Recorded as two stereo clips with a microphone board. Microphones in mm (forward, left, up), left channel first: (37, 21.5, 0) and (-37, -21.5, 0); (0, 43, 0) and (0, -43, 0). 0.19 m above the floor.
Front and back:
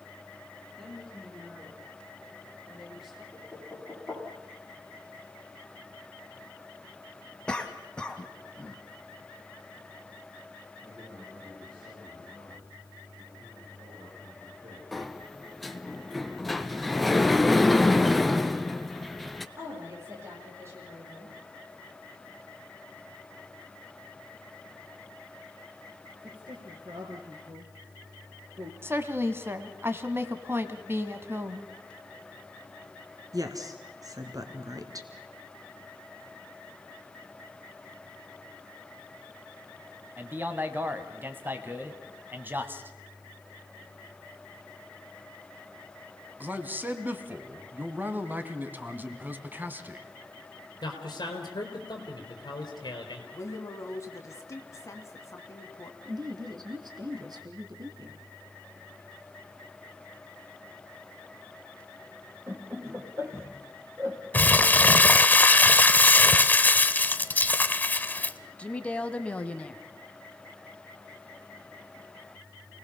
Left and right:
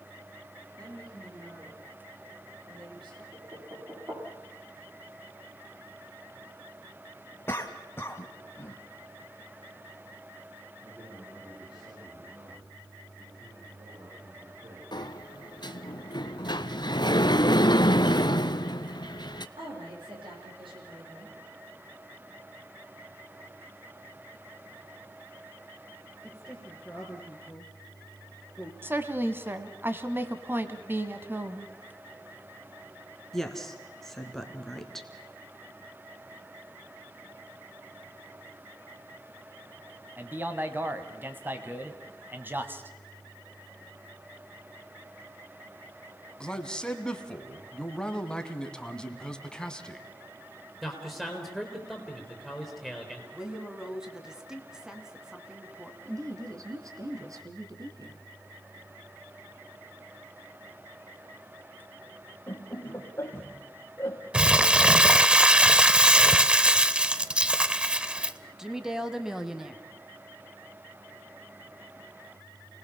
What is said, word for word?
For other people. Certainly, sir. I shall make a point of being at home. Yes, said Button-Bright. And be on thy guard against thy good and just. As I've said before, you're rather lacking at times in perspicacity. Doctor Silence heard the thumping of the cow's tail again. William arose with a distinct sense that something important. Indeed, it is most dangerous for you to be here. Jimmy Dale, the millionaire.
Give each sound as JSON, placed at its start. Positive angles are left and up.
{"t": 0.8, "sound": "a woman speaking", "azimuth_deg": -50, "distance_m": 8.5}
{"t": 3.3, "sound": "knocking", "azimuth_deg": -55, "distance_m": 8.0}
{"t": 7.5, "sound": "a cough", "azimuth_deg": 95, "distance_m": 1.2}
{"t": 10.8, "sound": "a man speaking", "azimuth_deg": -110, "distance_m": 8.5}
{"t": 14.9, "sound": "a sliding door", "azimuth_deg": 120, "distance_m": 0.7}
{"t": 19.6, "sound": "a woman speaking", "azimuth_deg": -90, "distance_m": 9.5}
{"t": 26.2, "sound": "a woman speaking", "azimuth_deg": -155, "distance_m": 4.0}
{"t": 28.8, "sound": "a woman speaking", "azimuth_deg": -125, "distance_m": 1.2}
{"t": 33.3, "sound": "a woman speaking", "azimuth_deg": 175, "distance_m": 2.5}
{"t": 40.2, "sound": "a man speaking", "azimuth_deg": -120, "distance_m": 1.6}
{"t": 46.4, "sound": "a man speaking", "azimuth_deg": 165, "distance_m": 1.5}
{"t": 50.8, "sound": "a man speaking", "azimuth_deg": -5, "distance_m": 4.5}
{"t": 53.3, "sound": "a woman speaking", "azimuth_deg": -10, "distance_m": 2.0}
{"t": 56.0, "sound": "a woman speaking", "azimuth_deg": -125, "distance_m": 2.5}
{"t": 62.5, "sound": "laughter", "azimuth_deg": 155, "distance_m": 3.0}
{"t": 64.3, "sound": "crumpling", "azimuth_deg": -20, "distance_m": 0.7}
{"t": 68.6, "sound": "a woman speaking", "azimuth_deg": -15, "distance_m": 1.1}